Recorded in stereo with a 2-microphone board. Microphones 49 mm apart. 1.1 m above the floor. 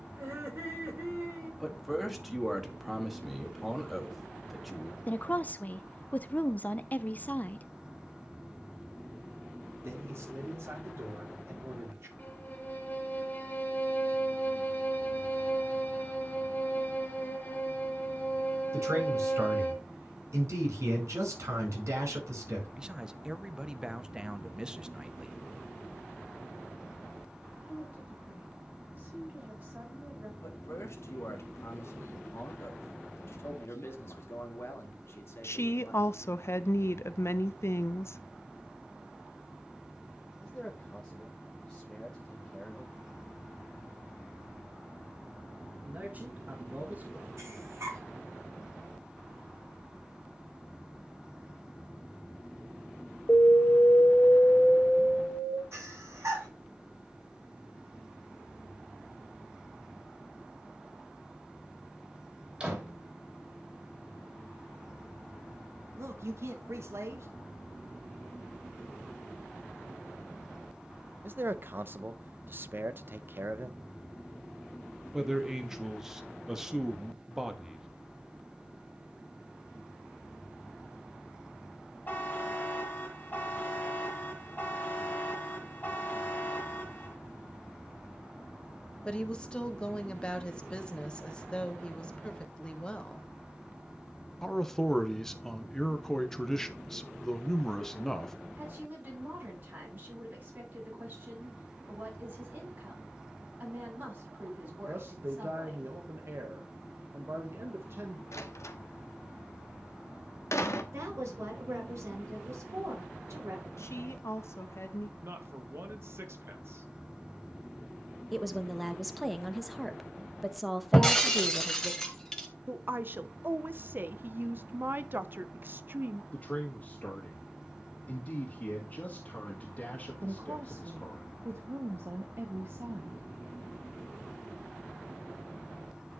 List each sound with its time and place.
0.2 s laughter: 55° right (ahead or behind), 4 m
1.6 s a man speaking: centre (ahead or behind), 1.9 m
5.1 s a woman speaking: 35° left (ahead or behind), 0.6 m
9.8 s a man speaking: 55° right (ahead or behind), 2.5 m
12.2 s a violin: 40° left (ahead or behind), 1.5 m
18.7 s a man speaking: 75° right (ahead or behind), 5 m
22.8 s a man speaking: 15° right (ahead or behind), 0.6 m
27.7 s a woman speaking: 40° right (ahead or behind), 6.5 m
30.4 s a man speaking: 60° left (ahead or behind), 1.7 m
33.3 s a man speaking: 55° left (ahead or behind), 1.8 m
35.4 s a woman speaking: 60° left (ahead or behind), 0.5 m
40.4 s a man speaking: 15° left (ahead or behind), 0.9 m
45.8 s a man speaking: 35° right (ahead or behind), 1.7 m
47.4 s breathing: 70° right (ahead or behind), 4.5 m
53.3 s an alarm: 40° left (ahead or behind), 1.5 m
55.7 s breathing: 65° right (ahead or behind), 4.5 m
62.6 s a door slam: 20° right (ahead or behind), 3 m
66.0 s a man speaking: 65° right (ahead or behind), 1.0 m
71.2 s a man speaking: 45° right (ahead or behind), 0.6 m
75.1 s a man speaking: 10° right (ahead or behind), 1.2 m
82.1 s a buzzer: 35° left (ahead or behind), 2.5 m
89.0 s a woman speaking: 20° left (ahead or behind), 1.1 m
94.4 s a man speaking: 10° left (ahead or behind), 0.8 m
98.6 s a woman speaking: 45° right (ahead or behind), 6.5 m
104.9 s a man speaking: 55° right (ahead or behind), 1.2 m
108.3 s a door slam: 70° left (ahead or behind), 1.0 m
110.9 s a woman speaking: 70° right (ahead or behind), 4 m
113.8 s a woman speaking: 65° left (ahead or behind), 1.0 m
115.2 s a man speaking: 55° right (ahead or behind), 1.6 m
118.3 s a woman speaking: centre (ahead or behind), 0.9 m
120.9 s breaking glass: 10° left (ahead or behind), 1.7 m
122.7 s a woman speaking: 45° right (ahead or behind), 0.6 m
126.3 s a man speaking: 30° left (ahead or behind), 1.5 m
130.2 s a woman speaking: 50° right (ahead or behind), 0.6 m